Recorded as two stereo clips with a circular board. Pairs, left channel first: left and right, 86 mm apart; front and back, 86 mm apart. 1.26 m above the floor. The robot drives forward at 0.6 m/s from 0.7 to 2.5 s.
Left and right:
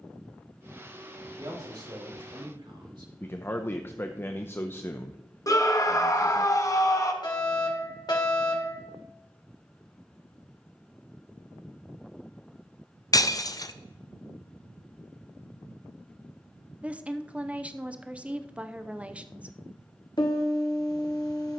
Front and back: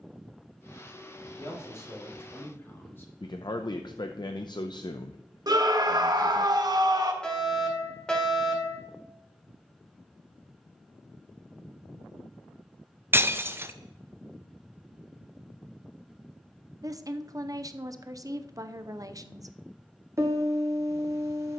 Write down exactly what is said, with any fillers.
He also stole twenty pounds. We can hardly expect Danny so soon. This inclination was perceived by her relations.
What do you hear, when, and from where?
1.4 s a man speaking: 55° right, 3 m; by 3.1 s 65° right, 3 m
3.2 s a man speaking: 25° left, 0.6 m
5.5 s a scream: 140° left, 1.4 m
7.2 s a fire alarm: 75° left, 2.5 m
13.1 s breaking glass: 120° left, 0.5 m
16.8 s a woman speaking: 160° right, 0.6 m
20.2 s a piano: 125° left, 2.0 m